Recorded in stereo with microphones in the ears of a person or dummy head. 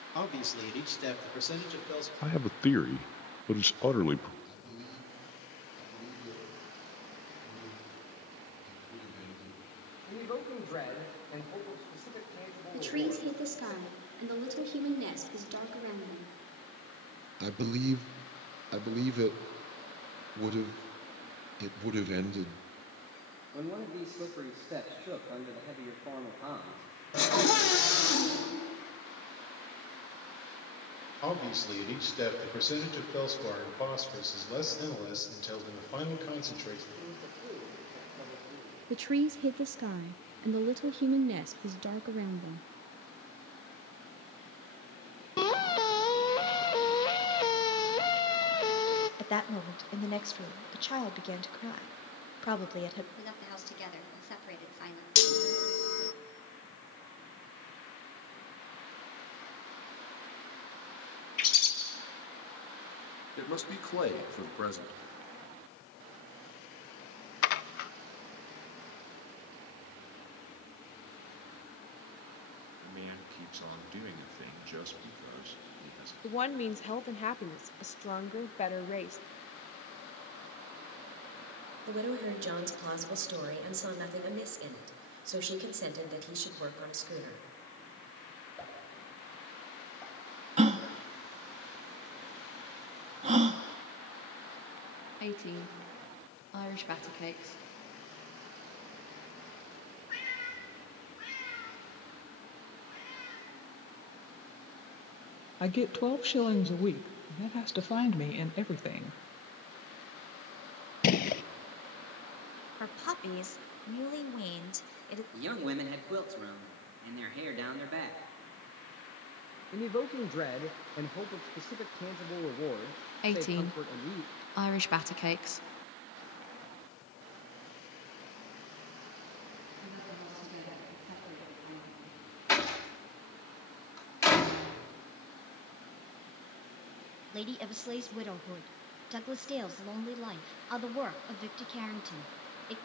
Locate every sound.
0.1 s a man speaking: 70° left (ahead or behind), 2.5 m; by 2.1 s 75° left (ahead or behind), 4.5 m
2.2 s a man speaking: 10° left (ahead or behind), 0.5 m
4.5 s a man speaking: centre (ahead or behind), 9 m
10.1 s a man speaking: 35° left (ahead or behind), 3 m
12.7 s a woman speaking: 85° right, 3.5 m
17.4 s a man speaking: 55° right (ahead or behind), 1.2 m
23.5 s a man speaking: 15° right (ahead or behind), 3.5 m
27.1 s a scream: 70° left (ahead or behind), 3.5 m
31.2 s a man speaking: 20° left (ahead or behind), 5 m
37.0 s a man speaking: 25° right (ahead or behind), 4.5 m
38.9 s a woman speaking: 65° right (ahead or behind), 0.6 m
45.4 s a squeak: 30° left (ahead or behind), 0.9 m
49.2 s a woman speaking: 30° left (ahead or behind), 1.5 m
53.2 s a woman speaking: 50° left (ahead or behind), 4 m
55.1 s a chime: 70° left (ahead or behind), 1.0 m
61.4 s a bird: 55° left (ahead or behind), 2.5 m
63.4 s a man speaking: 75° left (ahead or behind), 2.5 m
67.4 s dishes clattering: 55° left (ahead or behind), 0.5 m
72.8 s a man speaking: 75° right (ahead or behind), 2 m
76.2 s a woman speaking: 35° left (ahead or behind), 1.0 m
81.9 s a woman speaking: 65° right (ahead or behind), 2.5 m
88.6 s a pop: 10° left (ahead or behind), 8.5 m
90.6 s a gasp: 35° right (ahead or behind), 1.6 m
95.2 s a woman speaking: 60° left (ahead or behind), 2.5 m
100.1 s a cat meowing: 60° left (ahead or behind), 6 m
105.6 s a woman speaking: 30° left (ahead or behind), 1.4 m
111.0 s a gunshot: 50° left (ahead or behind), 0.6 m
112.8 s a woman speaking: 80° left, 1.4 m
115.3 s a man speaking: 70° right (ahead or behind), 2.5 m
119.7 s a man speaking: 20° left (ahead or behind), 1.1 m
123.2 s a woman speaking: 80° left, 1.2 m
129.8 s a woman speaking: 60° right (ahead or behind), 9.5 m
132.5 s a door slam: 20° left (ahead or behind), 2 m
137.3 s a woman speaking: 5° right (ahead or behind), 1.4 m